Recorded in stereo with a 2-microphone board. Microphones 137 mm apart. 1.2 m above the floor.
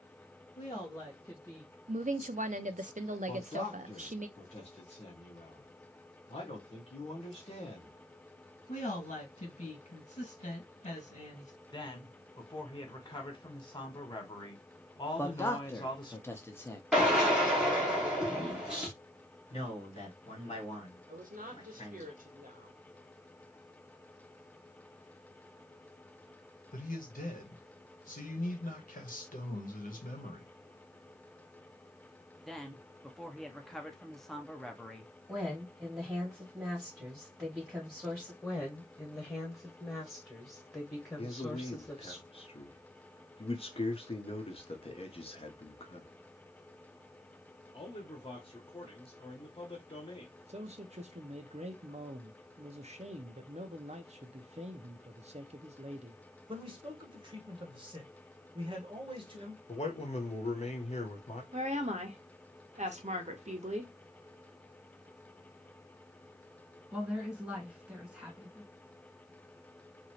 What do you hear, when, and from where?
0.6 s a woman speaking: 40° left (ahead or behind), 1.2 m; by 1.8 s 10° left (ahead or behind), 1.2 m
1.9 s a woman speaking: 65° right (ahead or behind), 0.5 m
3.3 s a man speaking: 50° left (ahead or behind), 1.3 m
8.7 s a woman speaking: 60° left (ahead or behind), 2.0 m
11.7 s a woman speaking: 35° left (ahead or behind), 1.2 m
15.2 s a man speaking: 15° left (ahead or behind), 0.8 m
16.9 s a drill: 5° right (ahead or behind), 1.3 m
19.5 s a man speaking: 50° left (ahead or behind), 1.8 m
21.1 s a woman speaking: 85° right, 1.1 m
26.7 s a man speaking: 85° left, 1.1 m
32.5 s a woman speaking: centre (ahead or behind), 0.7 m
35.3 s a woman speaking: 10° right (ahead or behind), 1.7 m
38.4 s a woman speaking: 20° left (ahead or behind), 1.1 m
41.2 s a man speaking: 45° left (ahead or behind), 0.8 m
47.7 s a man speaking: 40° left (ahead or behind), 1.1 m
50.5 s a man speaking: 55° right (ahead or behind), 0.6 m
56.5 s a man speaking: 35° right (ahead or behind), 1.2 m
59.7 s a man speaking: 55° left (ahead or behind), 1.0 m
61.5 s a woman speaking: 60° right (ahead or behind), 1.0 m
66.9 s a woman speaking: 10° right (ahead or behind), 2 m